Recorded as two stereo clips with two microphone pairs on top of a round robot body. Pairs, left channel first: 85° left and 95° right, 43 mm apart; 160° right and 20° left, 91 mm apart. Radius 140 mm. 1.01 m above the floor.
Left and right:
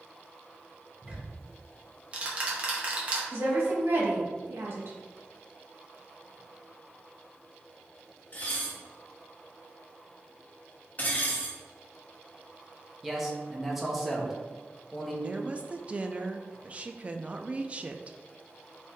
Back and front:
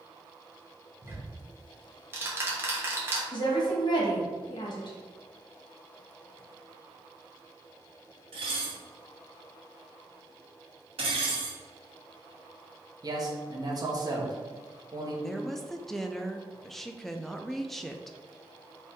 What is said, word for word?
Is everything ready? He added. Yes, and that's all settled. Only there was the dinner, but she could not reach it.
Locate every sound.
1.0 s ticking: 40° right, 1.4 m
3.3 s a woman speaking: 120° right, 1.8 m
8.3 s dishes clattering: 30° left, 1.0 m
13.0 s a man speaking: 15° right, 1.1 m
15.2 s a woman speaking: 75° right, 0.5 m